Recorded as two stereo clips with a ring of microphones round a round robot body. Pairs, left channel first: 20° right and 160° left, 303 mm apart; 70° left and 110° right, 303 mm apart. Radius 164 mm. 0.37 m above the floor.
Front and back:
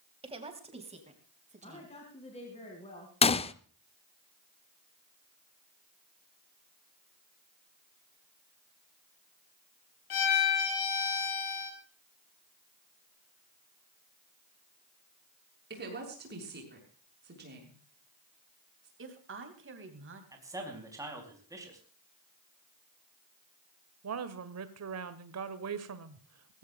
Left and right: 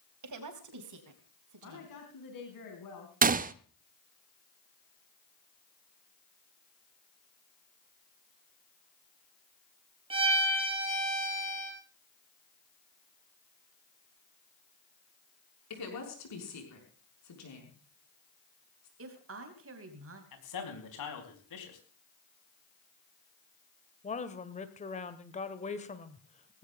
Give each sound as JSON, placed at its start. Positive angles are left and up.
{"t": 0.2, "sound": "a woman speaking", "azimuth_deg": -130, "distance_m": 3.0}
{"t": 1.6, "sound": "a woman speaking", "azimuth_deg": 50, "distance_m": 3.5}
{"t": 3.2, "sound": "a gunshot", "azimuth_deg": -75, "distance_m": 0.6}
{"t": 10.1, "sound": "a violin", "azimuth_deg": -40, "distance_m": 5.0}
{"t": 15.7, "sound": "a woman speaking", "azimuth_deg": 100, "distance_m": 6.0}
{"t": 19.0, "sound": "a woman speaking", "azimuth_deg": -155, "distance_m": 3.5}
{"t": 20.3, "sound": "a man speaking", "azimuth_deg": 80, "distance_m": 4.5}
{"t": 24.0, "sound": "a woman speaking", "azimuth_deg": 130, "distance_m": 1.5}